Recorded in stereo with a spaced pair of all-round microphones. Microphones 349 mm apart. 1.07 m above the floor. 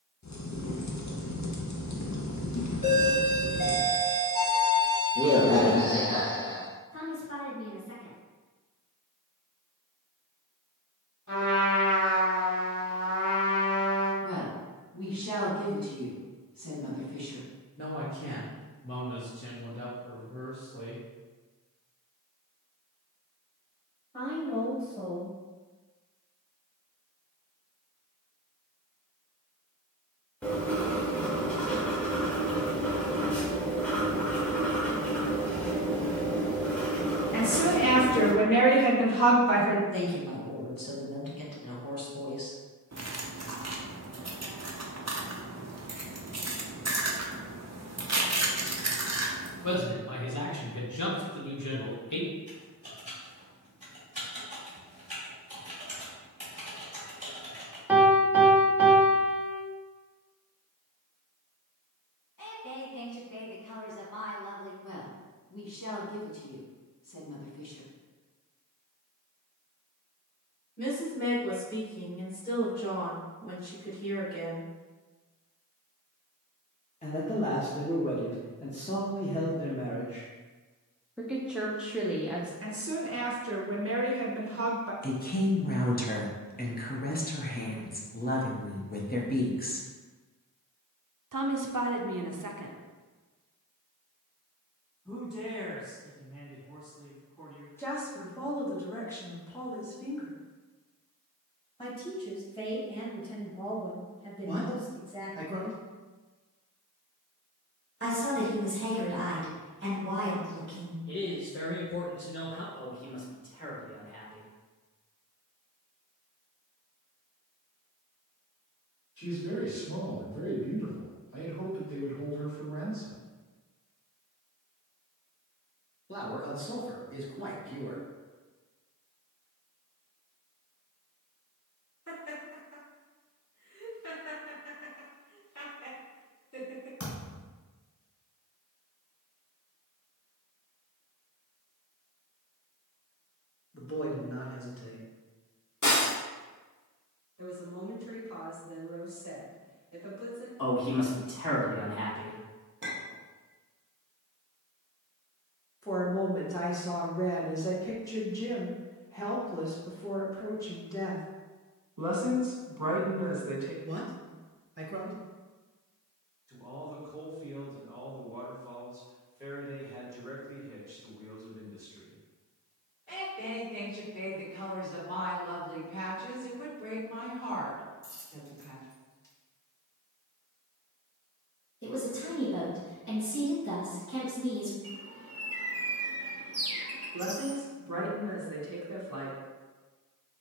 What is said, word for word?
You better say that. Tommy spotted me in a second. Well, we shall give it to you, said Mother Fisher. No, I can't. Mama's chin went up perversely. I know so. And soon after, when Mary had been hugged by her... Thank you, my lord, said the mendicant in a hoarse voice. President, by his action, had jumped at the new general eight. They came to fade the colors of my lovely. Well, we shall give it to you, said Mother Fisher. Missus Meg was speaking, and still of John, when she could hear again. And at the last they were wedded, and solemnly held their marriage. Cricket chirped shrilly as... And soon after, when Mary had been hugged by... They came round her, and caressed her hands lovingly with their beaks. Tommy spotted me in a second. Who dares? He demanded hoarsely of the courtier. Jasper followed the direction of Polly's finger. My teachers, Faye and Lieutenant Baldwin, have been what? most exact. I groaned. I saw that he was haggard-eyed and wild-looking. It is very important to know how. Oh, he must be terribly unhappy. She is very small and very beautiful. I had hoped that they would hold her for ransom. Flour of sulfur is quite pure. The boy did not hesitate. There was a momentary pause, and then Rose said, if it puts it... Oh, he must be terribly unhappy. For a moment I saw red as I pictured Jim, helpless before approaching death. Lessons brighten as they take... What? I groaned. To all the coal fields and all the waterfalls, Faraday had directly hitched the wheels of industry. If anything should fade the colors of my lovely patches, it would break my heart, said the Pat. It was a tiny boat, and seated thus, Kemp's knees... Blessings brighten as they take their flight.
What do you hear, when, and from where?
0.2 s a crack: 50° left (ahead or behind), 0.6 m
2.8 s a doorbell: 65° left (ahead or behind), 1.4 m
6.9 s a woman speaking: 40° left (ahead or behind), 1.2 m
11.3 s a trumpet: 55° left (ahead or behind), 1.8 m
14.2 s a woman speaking: 85° left, 1.5 m
17.8 s a man speaking: 25° left (ahead or behind), 1.0 m
24.1 s a woman speaking: 10° left (ahead or behind), 1.3 m
30.4 s writing: 5° left (ahead or behind), 0.8 m
37.3 s a woman speaking: 70° left (ahead or behind), 1.4 m
39.9 s a woman speaking: 70° left (ahead or behind), 1.1 m
42.9 s cutlery clinking: 50° right (ahead or behind), 0.5 m
49.6 s a man speaking: 55° left (ahead or behind), 1.0 m
52.5 s typing on a keyboard: 20° right (ahead or behind), 1.4 m
57.9 s a piano: 5° right (ahead or behind), 0.6 m
62.4 s a woman speaking: 60° left (ahead or behind), 1.2 m
64.8 s a woman speaking: 65° left (ahead or behind), 1.0 m
70.8 s a woman speaking: 25° left (ahead or behind), 1.4 m
77.0 s a man speaking: 20° left (ahead or behind), 0.7 m
81.2 s a woman speaking: 5° right (ahead or behind), 0.5 m
82.6 s a woman speaking: 40° right (ahead or behind), 0.5 m
85.0 s a woman speaking: 25° left (ahead or behind), 0.6 m
91.3 s a woman speaking: 65° right (ahead or behind), 0.6 m
95.0 s a man speaking: 5° left (ahead or behind), 1.9 m
97.8 s a woman speaking: 5° left (ahead or behind), 1.4 m
101.8 s a woman speaking: 15° left (ahead or behind), 1.4 m
104.4 s a man speaking: 15° right (ahead or behind), 0.8 m
108.0 s a woman speaking: 30° right (ahead or behind), 1.4 m
111.1 s a man speaking: 30° left (ahead or behind), 0.6 m
112.8 s a man speaking: 25° left (ahead or behind), 1.1 m
119.2 s a man speaking: 30° left (ahead or behind), 1.9 m
126.1 s a man speaking: 35° left (ahead or behind), 1.2 m
132.1 s laughter: 50° left (ahead or behind), 2.0 m
137.0 s a thud: 50° left (ahead or behind), 1.3 m
143.7 s a man speaking: 40° left (ahead or behind), 0.9 m
145.8 s breaking glass: 55° left (ahead or behind), 1.1 m
147.4 s a woman speaking: 50° right (ahead or behind), 1.4 m
150.6 s a man speaking: 65° left (ahead or behind), 1.8 m
152.8 s a clink: 35° right (ahead or behind), 0.6 m
155.8 s a woman speaking: 10° left (ahead or behind), 0.9 m
162.0 s a woman speaking: 70° right (ahead or behind), 1.0 m
163.8 s a man speaking: 30° right (ahead or behind), 0.6 m
166.5 s a man speaking: 10° right (ahead or behind), 1.4 m
173.1 s a woman speaking: 20° left (ahead or behind), 1.9 m
178.0 s a dropped coin: 10° left (ahead or behind), 1.0 m
181.8 s a woman speaking: 35° left (ahead or behind), 1.3 m
184.8 s a bird: 45° right (ahead or behind), 0.7 m
187.1 s a woman speaking: 55° right (ahead or behind), 0.7 m